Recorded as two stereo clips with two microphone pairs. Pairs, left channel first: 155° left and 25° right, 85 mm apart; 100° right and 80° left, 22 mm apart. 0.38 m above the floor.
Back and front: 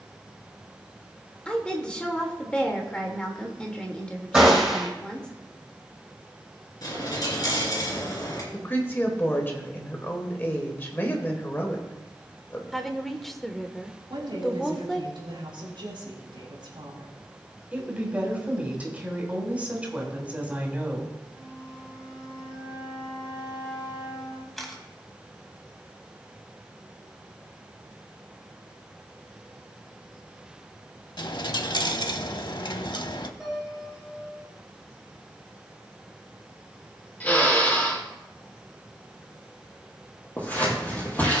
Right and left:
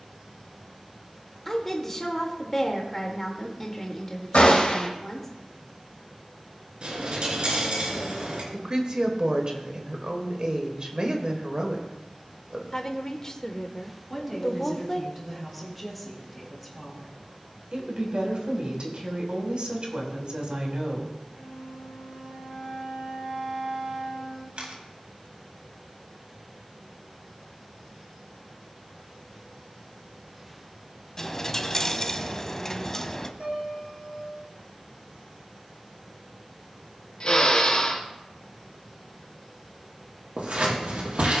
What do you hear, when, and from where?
1.4 s a woman speaking: 160° right, 1.3 m
4.3 s a gunshot: 105° right, 5 m
6.8 s a dropped coin: 115° left, 3 m
8.5 s a woman speaking: 100° left, 1.5 m
12.7 s a woman speaking: 120° right, 0.9 m
14.1 s a woman speaking: 15° right, 4 m
17.7 s a woman speaking: 45° left, 3 m
21.3 s a flute: 75° left, 5 m
24.6 s a camera shutter: 70° left, 2 m
31.2 s a dropped coin: 175° right, 0.6 m
33.4 s a piano: 65° left, 5.5 m
37.2 s a drill: 140° right, 2.5 m
40.4 s scissors: 85° left, 3.5 m